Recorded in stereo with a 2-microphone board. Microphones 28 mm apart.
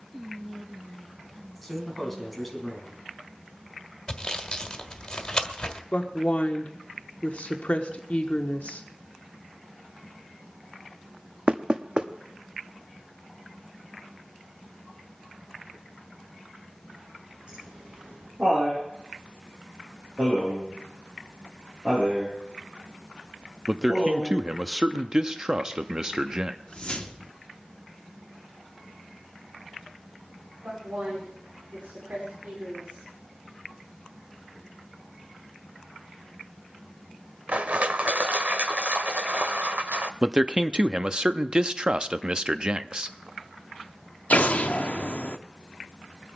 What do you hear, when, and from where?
0.1 s whispering: centre (ahead or behind), 0.9 m
1.6 s a man speaking: centre (ahead or behind), 4.5 m
4.1 s sawing: 35° left (ahead or behind), 1.5 m
5.9 s a woman speaking: 60° left (ahead or behind), 1.3 m
11.5 s knocking: 40° right (ahead or behind), 0.8 m
17.5 s laughter: 50° right (ahead or behind), 9.5 m
23.7 s a man speaking: 30° right (ahead or behind), 0.6 m
26.7 s a whoosh: 40° left (ahead or behind), 1.3 m
30.6 s a woman speaking: 80° right, 5 m
37.5 s crushing: 60° right (ahead or behind), 0.7 m
40.2 s a man speaking: 35° right (ahead or behind), 0.6 m
44.3 s an explosion: 65° left (ahead or behind), 0.8 m